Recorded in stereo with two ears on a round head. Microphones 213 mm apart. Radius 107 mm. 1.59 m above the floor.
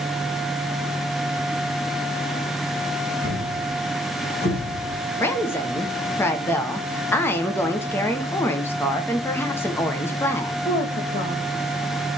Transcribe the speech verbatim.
Crimson, cried Belle. I am going to carry an orange scarf and perhaps an orange flag. Polka.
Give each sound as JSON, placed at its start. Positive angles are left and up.
{"t": 3.2, "sound": "a thud", "side_deg": 25, "distance_m": 6.5}
{"t": 5.2, "sound": "a woman speaking", "side_deg": 10, "distance_m": 1.2}
{"t": 10.7, "sound": "a woman speaking", "side_deg": 35, "distance_m": 2.5}